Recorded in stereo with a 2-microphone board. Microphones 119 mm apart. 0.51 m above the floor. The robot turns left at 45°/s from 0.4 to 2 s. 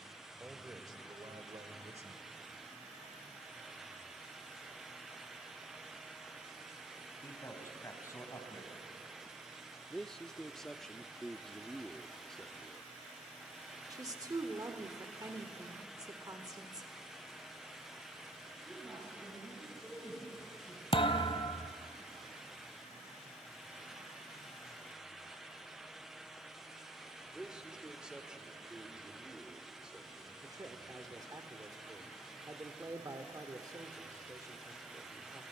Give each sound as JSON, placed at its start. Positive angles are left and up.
{"t": 0.4, "sound": "a man speaking", "azimuth_deg": -15, "distance_m": 1.5}
{"t": 7.2, "sound": "a man speaking", "side_deg": 25, "distance_m": 3.5}
{"t": 9.9, "sound": "a man speaking", "side_deg": 5, "distance_m": 0.6}
{"t": 13.9, "sound": "a woman speaking", "side_deg": -30, "distance_m": 1.6}
{"t": 18.6, "sound": "a woman speaking", "side_deg": 0, "distance_m": 7.5}
{"t": 20.9, "sound": "a thud", "side_deg": 50, "distance_m": 0.9}
{"t": 27.3, "sound": "a man speaking", "side_deg": -5, "distance_m": 1.8}
{"t": 30.4, "sound": "a man speaking", "side_deg": -30, "distance_m": 1.3}